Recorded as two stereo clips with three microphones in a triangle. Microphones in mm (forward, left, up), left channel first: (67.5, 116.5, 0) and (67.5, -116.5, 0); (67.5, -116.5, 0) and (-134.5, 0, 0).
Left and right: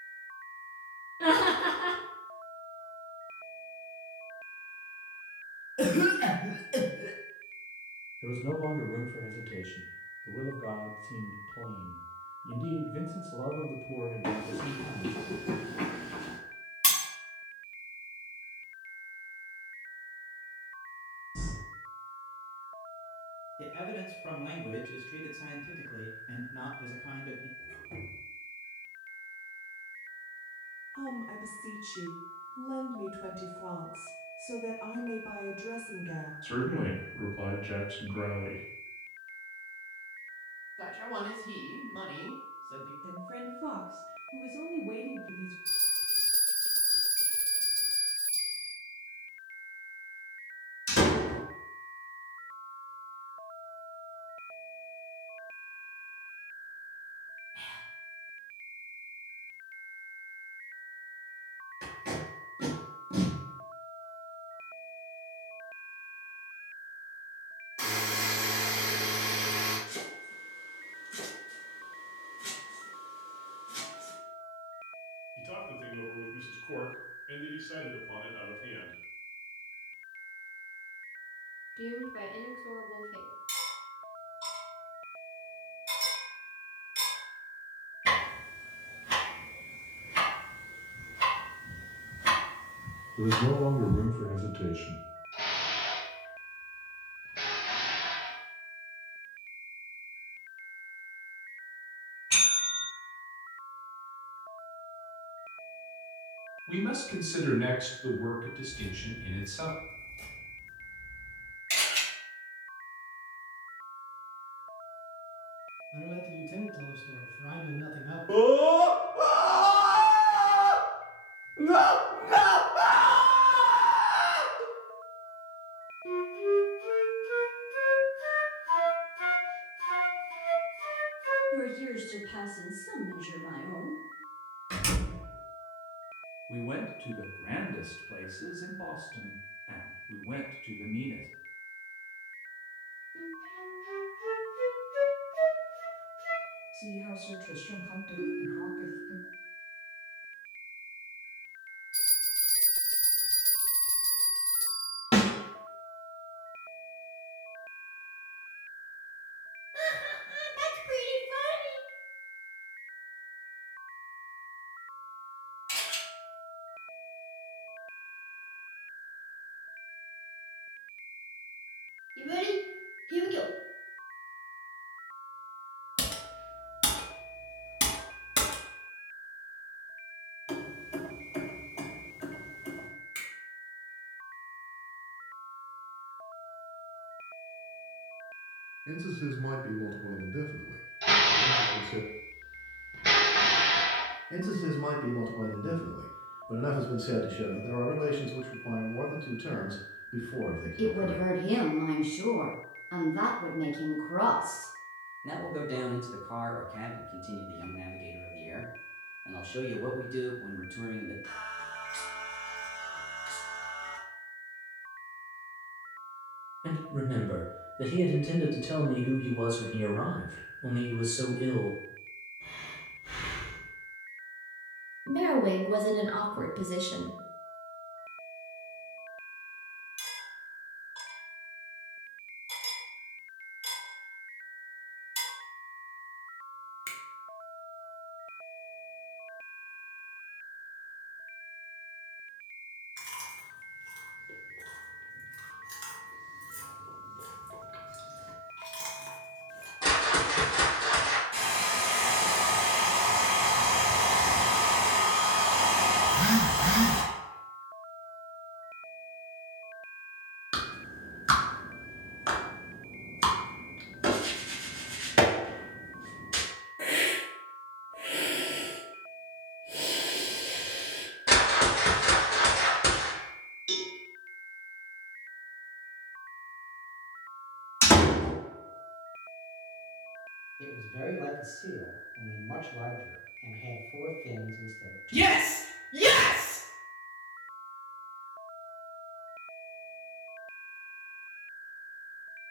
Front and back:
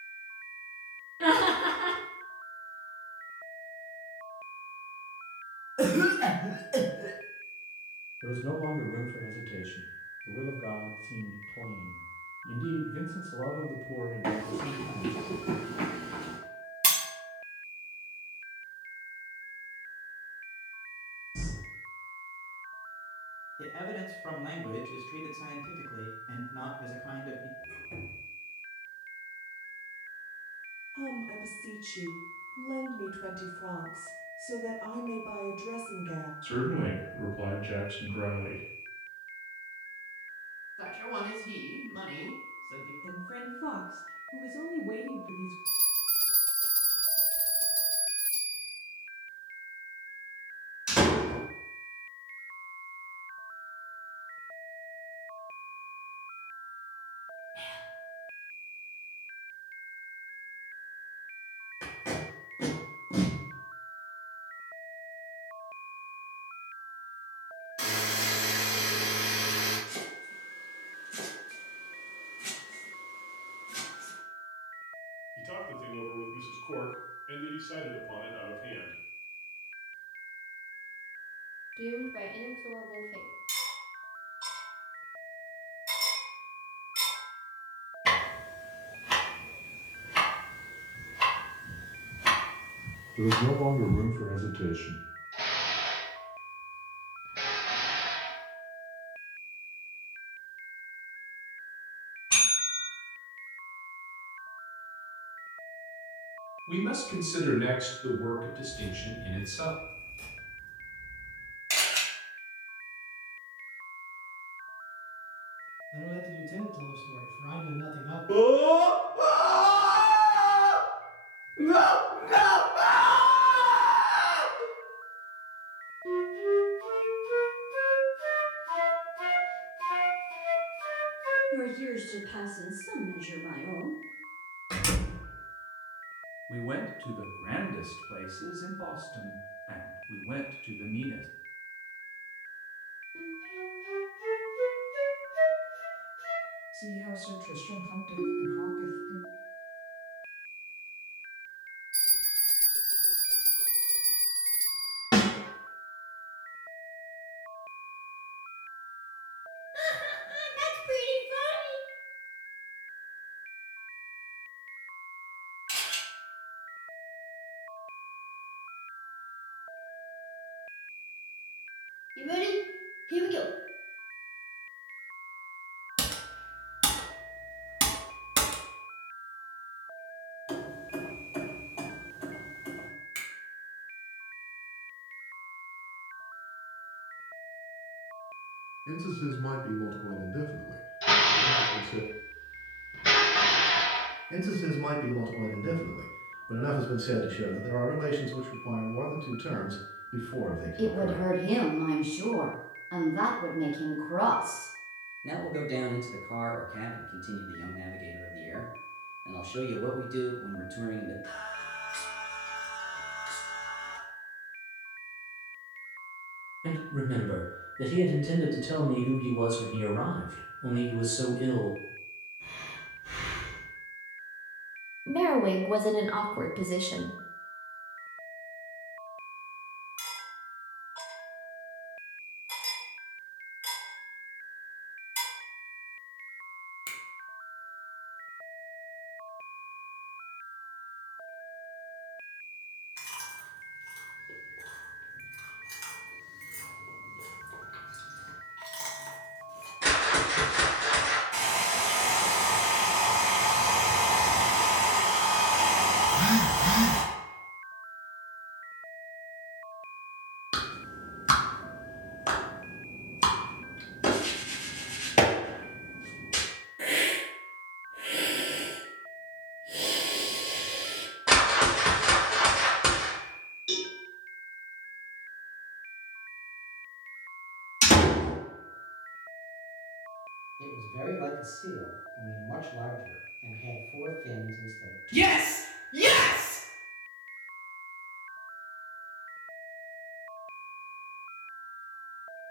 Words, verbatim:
There was no longer room for hesitation. The will of God seemed plain. Indeed, Vincent's love of the poor had brought this into The evidence from language is treated scientifically and not as a kind of. Come, I beseech you, lend me twenty francs, so that I may buy a dressing gown. Certainly, replied Jackson dryly. Such a one as he, money, said the and friend Fox, who was only waiting for these. He talked the thing over with Missus Cork, and they decided upon it out of hand. Doomed by inexorable fate. There was no longer room for hesitation. We must consider next the work of distinction in itself. Better let the lieutenant tell the story, for I know nothing of it. Oh! Oh! No! No! Your years surpass in some measure my own. We went to the grandest places in Boston, and we went to the meanest. See how Sir Tristram hunteth and hawketh and... You ready? Here we go. Instances might be multiplied indefinitely. Instances might be multiplied indefinitely, but enough has been said to show that there are relations which require more than two terms before they can. It would hurt him, I'm sure, and that would make him cross. Now we'll go down into the car or cab and continue the young navigator of the air, and I'll show you what we do when we're touring the... And remember that he had intended to tell me who he was when he arrived, only he was so ill. Merriwig was in an awkward position. It was very like a seal, only much larger, and had four fins instead of two. Yes! Yes!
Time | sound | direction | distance
1.2 | laughter | 135° left | 1.0 m
5.8 | a cough | 80° left | 0.6 m
8.2 | a man speaking | 30° left | 0.9 m
14.2 | running footsteps | 130° left | 1.8 m
16.8 | breaking glass | 105° left | 1.0 m
21.4 | crumpling | 125° left | 1.3 m
23.6 | a man speaking | 40° left | 0.7 m
27.6 | a squeak | 20° left | 1.0 m
30.9 | a woman speaking | 10° left | 0.8 m
36.4 | a man speaking | straight behind | 1.8 m
40.8 | a man speaking | 155° left | 1.3 m
43.0 | a woman speaking | 60° right | 0.6 m
45.6 | a bell | 170° left | 1.5 m
50.9 | a door slam | 65° left | 0.7 m
57.5 | whispering | 155° right | 1.4 m
61.8 | tape being pulled | 105° right | 0.9 m
67.8 | a buzzer | 170° left | 1.4 m
69.9 | chopping | 105° left | 1.0 m
75.4 | a man speaking | 80° right | 1.0 m
81.8 | a woman speaking | 80° left | 0.7 m
83.5 | cutlery clinking | 75° right | 0.9 m
88.0 | ticking | 120° right | 0.9 m
93.2 | a man speaking | 150° right | 1.4 m
95.3 | dishes clattering | 120° left | 0.6 m
102.3 | a bell | 30° left | 1.0 m
106.7 | a man speaking | 175° right | 1.8 m
108.7 | keys jangling | 55° right | 0.9 m
111.7 | a camera shutter | 130° right | 0.9 m
115.9 | a man speaking | 60° right | 0.9 m
118.3 | a scream | 10° left | 0.9 m
124.6 | a cowbell | 45° right | 0.6 m
126.0 | a flute | 85° left | 0.5 m
131.5 | a woman speaking | 125° left | 0.9 m
134.7 | a door slam | 100° right | 0.8 m
136.5 | a man speaking | 145° left | 0.8 m
143.2 | a flute | 135° right | 1.2 m
146.7 | a woman speaking | 175° left | 1.3 m
148.2 | a ringtone | 125° right | 0.5 m
151.9 | a bell | 175° right | 1.0 m
155.1 | a snare drum | 35° left | 0.7 m
159.7 | laughter | 165° right | 1.2 m
165.7 | a camera shutter | 170° left | 1.3 m
172.2 | a child speaking | 85° right | 1.0 m
176.0 | typing on a keyboard | 120° left | 0.5 m
180.5 | keys jangling | 30° left | 0.7 m
183.2 | a finger snap | 125° left | 0.9 m
188.9 | a man speaking | 50° right | 0.6 m
191.0 | dishes clattering | 55° right | 0.7 m
194.3 | a man speaking | 155° left | 1.0 m
200.8 | a woman speaking | 120° left | 1.1 m
205.2 | a man speaking | 170° right | 1.0 m
211.2 | singing | 70° right | 0.9 m
216.6 | a man speaking | 175° left | 1.6 m
222.4 | breathing | 160° left | 1.4 m
225.1 | a woman speaking | 125° right | 0.6 m
230.0 | cutlery clinking | 45° left | 0.5 m
236.9 | a finger snap | 85° left | 0.6 m
243.0 | chewing | 70° right | 0.8 m
249.8 | a whoosh | 155° left | 1.1 m
251.3 | a hair dryer | 150° right | 0.9 m
256.0 | a phone buzzing | 145° right | 1.5 m
260.5 | a clap | 85° right | 0.6 m
266.8 | a hiss | 165° left | 1.2 m
271.3 | a whoosh | 65° left | 0.8 m
273.7 | a cowbell | 75° right | 1.1 m
277.8 | a door slam | 10° left | 0.6 m
280.6 | a man speaking | 165° right | 1.4 m
285.1 | a shout | 160° right | 1.8 m